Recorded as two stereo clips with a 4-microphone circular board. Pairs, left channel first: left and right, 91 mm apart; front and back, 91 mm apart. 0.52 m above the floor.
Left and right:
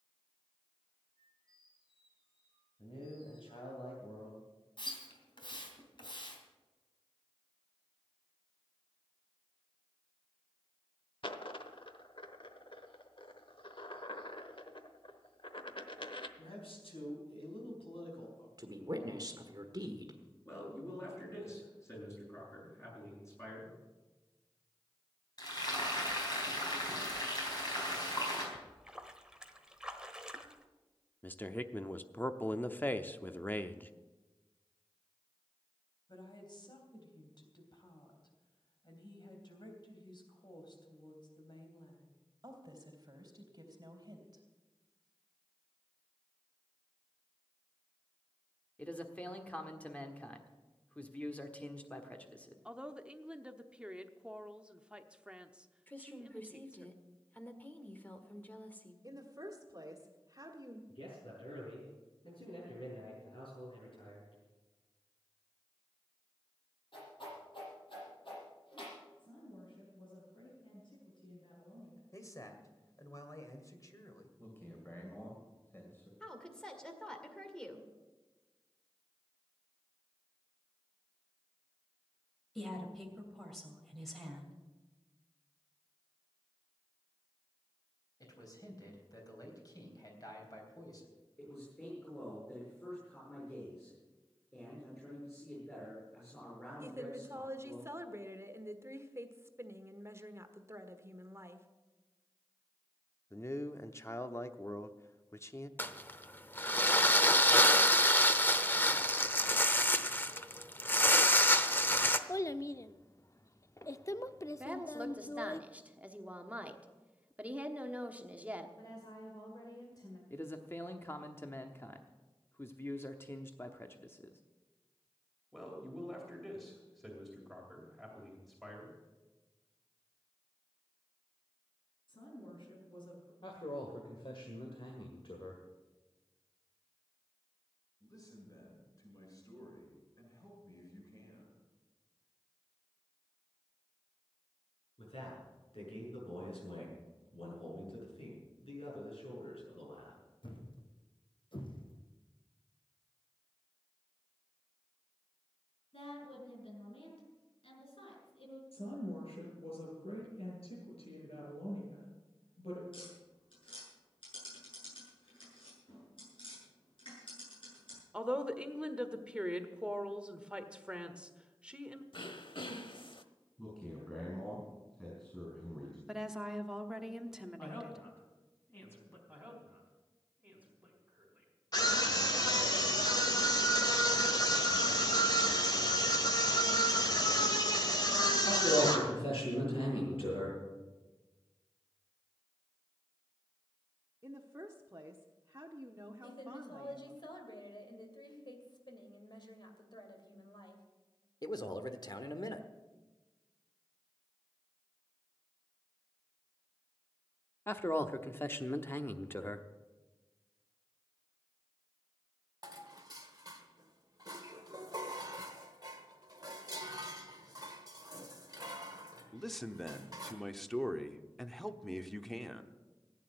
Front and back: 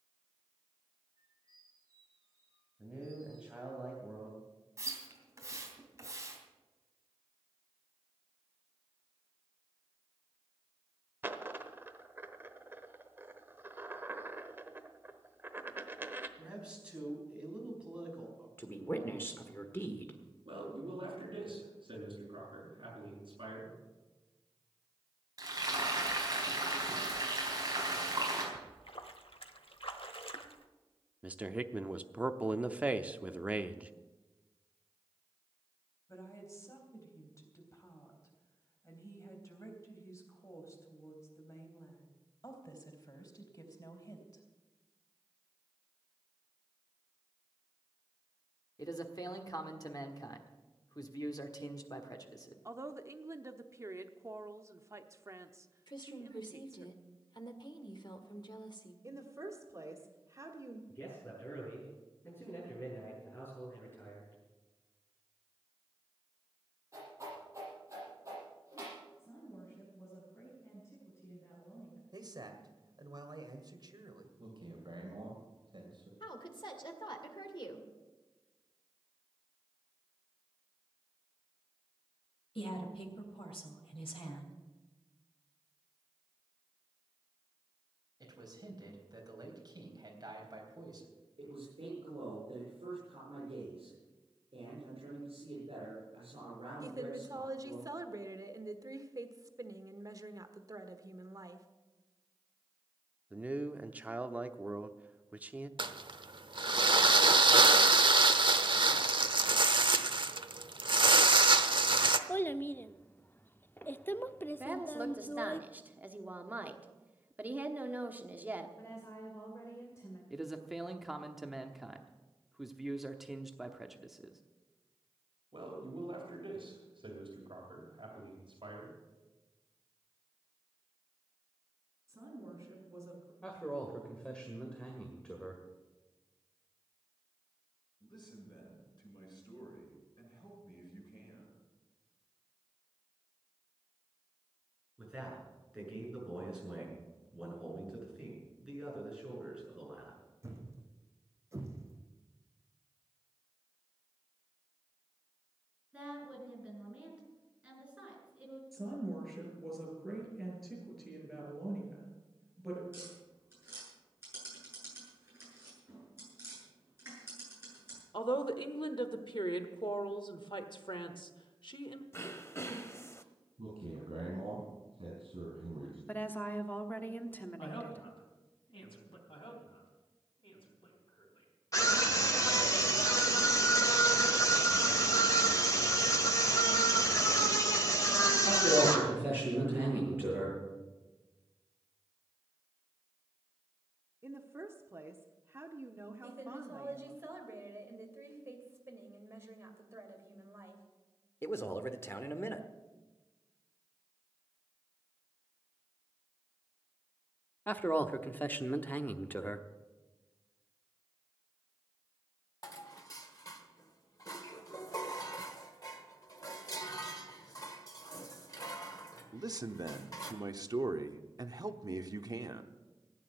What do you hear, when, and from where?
1.2 s a squeak: 125° left, 9.5 m
2.8 s a man speaking: 100° left, 3 m
4.8 s a splash: 120° left, 2.5 m
11.2 s a dropped coin: 115° left, 1.0 m
16.4 s a man speaking: 100° left, 4.5 m
18.6 s a woman speaking: 60° right, 1.5 m
20.4 s a man speaking: 150° left, 7.5 m
25.4 s frying: 130° left, 4 m
28.6 s a splash: 10° right, 1.1 m
31.2 s a man speaking: 130° left, 0.6 m
36.1 s a woman speaking: 55° left, 3.5 m
42.4 s a woman speaking: 45° right, 3.5 m
48.8 s a man speaking: 20° left, 1.5 m
52.6 s a woman speaking: 160° right, 0.8 m
55.9 s a woman speaking: 20° left, 1.5 m
59.0 s a woman speaking: 140° right, 1.7 m
60.9 s a man speaking: 65° left, 6.5 m
66.9 s a whoosh: 120° left, 7.5 m
69.2 s a woman speaking: 60° left, 5 m
72.1 s a man speaking: 140° left, 2.0 m
74.4 s a man speaking: 155° left, 2.5 m
76.2 s a woman speaking: 10° left, 2 m
82.5 s a woman speaking: straight ahead, 2.5 m
88.2 s a man speaking: 135° left, 4 m
91.4 s a man speaking: 155° left, 7.5 m
96.8 s a woman speaking: 145° right, 1.2 m
103.3 s a man speaking: 120° left, 0.7 m
105.8 s crumpling: 160° left, 0.8 m
112.3 s a child speaking: 55° left, 0.6 m
114.6 s a woman speaking: 140° right, 1.1 m
118.8 s a woman speaking: 50° left, 2.5 m
120.3 s a man speaking: 100° left, 0.8 m
125.5 s a man speaking: straight behind, 2.5 m
132.1 s a woman speaking: 120° left, 5 m
133.4 s a man speaking: 80° left, 1.8 m
138.0 s a man speaking: 40° left, 8 m
145.0 s a man speaking: 100° left, 7.5 m
150.4 s a thud: 120° left, 2.5 m
155.9 s a woman speaking: 100° left, 5.5 m
158.7 s a woman speaking: 90° left, 7.5 m
162.9 s tapping: 115° left, 8 m
168.1 s a woman speaking: 15° right, 1.2 m
172.1 s throat clearing: 60° left, 0.9 m
173.6 s a man speaking: 170° left, 5.5 m
176.1 s a woman speaking: 20° right, 1.0 m
177.6 s a woman speaking: 25° left, 4.5 m
179.3 s a woman speaking: 15° right, 3.5 m
181.7 s a scream: 50° left, 3 m
188.4 s a man speaking: 110° left, 9 m
194.2 s a woman speaking: 135° right, 0.9 m
196.2 s a woman speaking: 120° left, 2.5 m
201.4 s a man speaking: 55° left, 1.0 m
207.7 s a man speaking: 50° left, 0.8 m
212.6 s dishes clattering: 45° right, 1.4 m
219.3 s a man speaking: 175° left, 0.8 m